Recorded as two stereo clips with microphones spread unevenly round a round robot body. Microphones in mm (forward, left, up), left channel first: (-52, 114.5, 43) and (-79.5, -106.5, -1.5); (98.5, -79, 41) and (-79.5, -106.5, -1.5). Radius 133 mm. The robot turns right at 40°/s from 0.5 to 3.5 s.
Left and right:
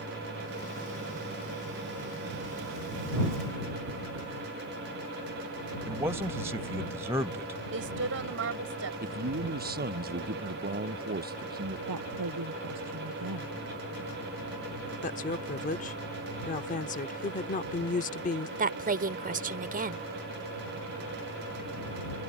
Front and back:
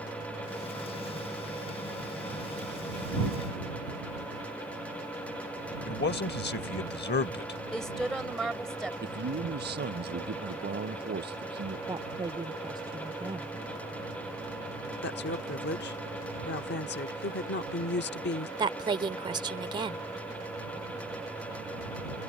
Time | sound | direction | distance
5.9 | a man speaking | 20° right | ?
7.7 | a woman speaking | 85° right | ?
9.0 | a man speaking | 145° right | ?
11.9 | a woman speaking | 105° right | ?
15.0 | a woman speaking | 25° left | ?
18.6 | a woman speaking | 125° right | ?